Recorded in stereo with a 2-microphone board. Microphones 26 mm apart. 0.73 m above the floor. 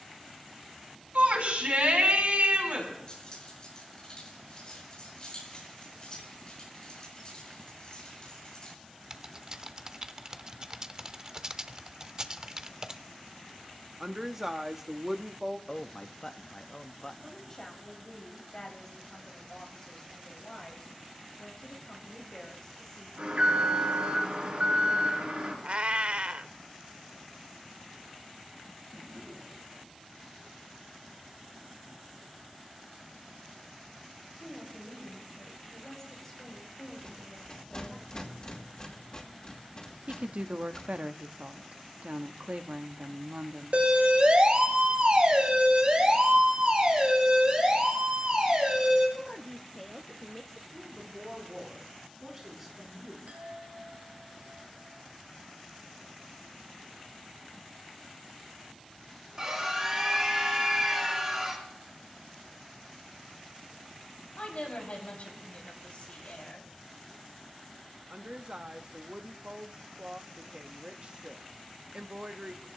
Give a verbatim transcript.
For shame! Under his eyes, the wooden bolt. Oh, my button, my own button. Herman Chaplin, we, that is, the company officers and their wives, went to the company barracks to see how. Soon after leaving the church, the rustic swing pulled into the hotel. He could do the work better, he thought, down at Clavering than in London. What are these tales that he makes up? The Boer War, horses and you. I never had much opinion of the sea air. Under his eyes, the wooden folds of cloth became rich silk. Embroidery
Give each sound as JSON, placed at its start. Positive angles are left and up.
{"t": 1.1, "sound": "a shout", "side_deg": -80, "distance_m": 6.5}
{"t": 3.1, "sound": "keys jangling", "side_deg": 35, "distance_m": 9.5}
{"t": 9.1, "sound": "typing on a keyboard", "side_deg": -30, "distance_m": 0.6}
{"t": 14.0, "sound": "a woman speaking", "side_deg": -15, "distance_m": 1.0}
{"t": 15.7, "sound": "a man speaking", "side_deg": 35, "distance_m": 0.8}
{"t": 17.2, "sound": "a woman speaking", "side_deg": 25, "distance_m": 4.0}
{"t": 23.2, "sound": "an alarm", "side_deg": -50, "distance_m": 6.5}
{"t": 25.6, "sound": "a cat meowing", "side_deg": -55, "distance_m": 0.6}
{"t": 28.9, "sound": "a drawer", "side_deg": -45, "distance_m": 8.0}
{"t": 34.3, "sound": "a woman speaking", "side_deg": 20, "distance_m": 4.5}
{"t": 37.0, "sound": "a rattle", "side_deg": 35, "distance_m": 2.5}
{"t": 40.1, "sound": "a woman speaking", "side_deg": -55, "distance_m": 0.8}
{"t": 43.7, "sound": "a siren", "side_deg": -60, "distance_m": 2.0}
{"t": 49.1, "sound": "a woman speaking", "side_deg": 10, "distance_m": 0.7}
{"t": 50.7, "sound": "a man speaking", "side_deg": -15, "distance_m": 6.0}
{"t": 53.3, "sound": "a chime", "side_deg": -80, "distance_m": 1.7}
{"t": 59.4, "sound": "a scream", "side_deg": -25, "distance_m": 1.7}
{"t": 64.4, "sound": "a woman speaking", "side_deg": 60, "distance_m": 5.0}
{"t": 68.1, "sound": "a woman speaking", "side_deg": -40, "distance_m": 1.0}